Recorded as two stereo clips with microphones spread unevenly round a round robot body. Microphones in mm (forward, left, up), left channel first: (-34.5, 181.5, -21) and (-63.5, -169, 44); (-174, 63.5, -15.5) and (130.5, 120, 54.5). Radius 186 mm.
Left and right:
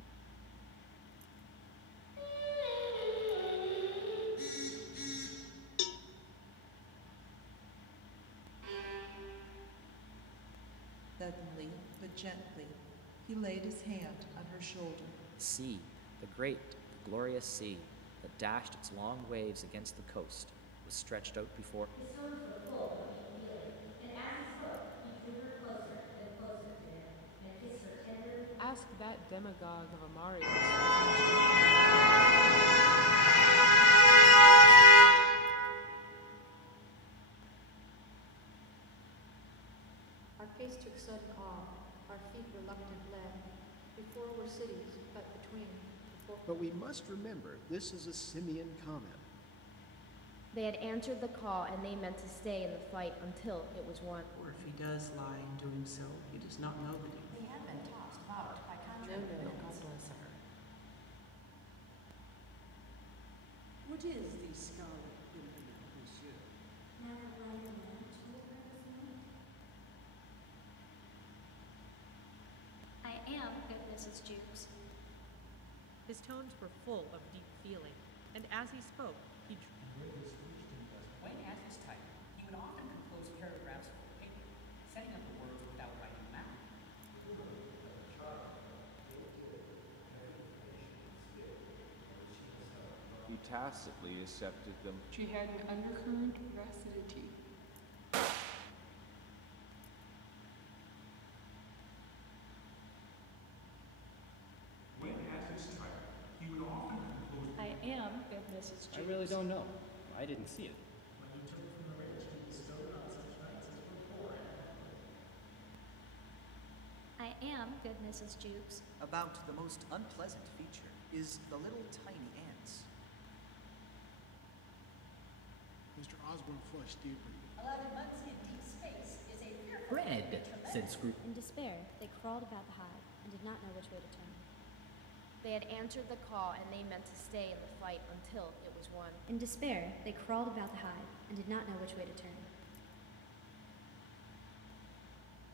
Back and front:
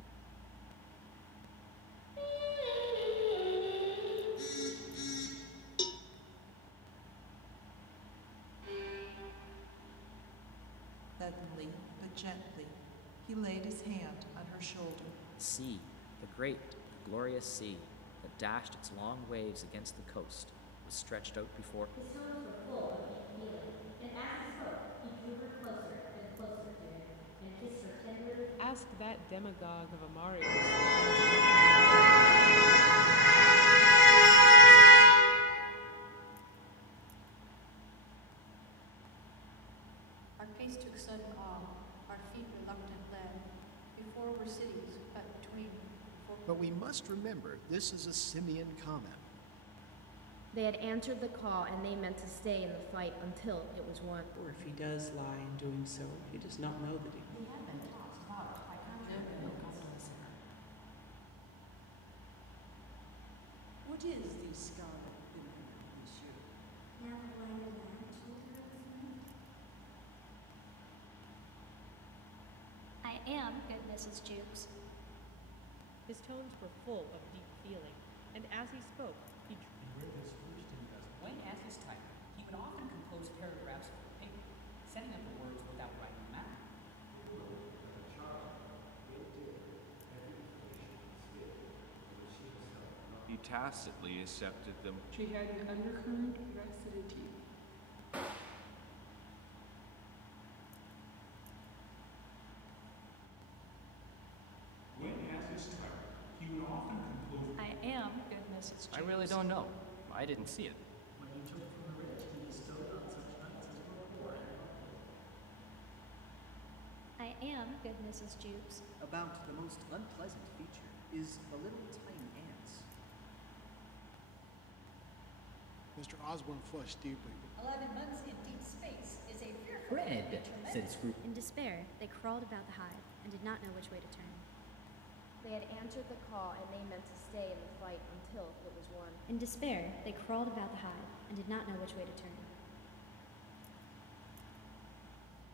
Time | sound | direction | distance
2.2 | singing | 120° left | 4.5 m
4.4 | a phone buzzing | 150° left | 5.5 m
5.8 | a cowbell | 105° left | 0.6 m
8.6 | a violin | 50° right | 4.5 m
11.2 | a woman speaking | 25° right | 1.4 m
15.4 | a man speaking | 165° right | 0.6 m
22.0 | a woman speaking | 110° left | 6.5 m
28.6 | a woman speaking | 145° left | 0.8 m
30.4 | a car horn | 135° left | 5.5 m
40.4 | a woman speaking | 10° right | 2 m
46.5 | a man speaking | 5° left | 0.6 m
50.5 | a woman speaking | 30° left | 0.8 m
54.4 | a woman speaking | 130° left | 2 m
57.3 | a woman speaking | 65° right | 4.5 m
59.0 | a woman speaking | 175° left | 3 m
63.9 | a woman speaking | 25° right | 2 m
67.0 | a woman speaking | 145° left | 9.5 m
73.0 | a woman speaking | 45° left | 1.7 m
76.1 | a woman speaking | 60° right | 0.5 m
79.8 | a man speaking | 20° right | 3.5 m
81.2 | a man speaking | 85° left | 4 m
87.1 | a man speaking | 60° left | 6.5 m
93.3 | a man speaking | 5° right | 0.9 m
95.1 | a woman speaking | 50° right | 1.7 m
98.1 | a gunshot | 80° right | 0.5 m
104.9 | a man speaking | 125° left | 8.5 m
107.6 | a woman speaking | 15° right | 1.3 m
108.9 | a man speaking | 25° left | 0.9 m
111.2 | a man speaking | 40° left | 9.5 m
117.2 | a woman speaking | 60° right | 1.1 m
119.0 | a man speaking | 60° right | 1.1 m
126.0 | a man speaking | 110° left | 1.0 m
127.6 | a woman speaking | 75° left | 4.5 m
129.9 | a man speaking | 55° right | 0.6 m
131.2 | a woman speaking | 55° left | 0.6 m
135.4 | a woman speaking | 105° right | 0.8 m
139.3 | a woman speaking | 165° right | 1.0 m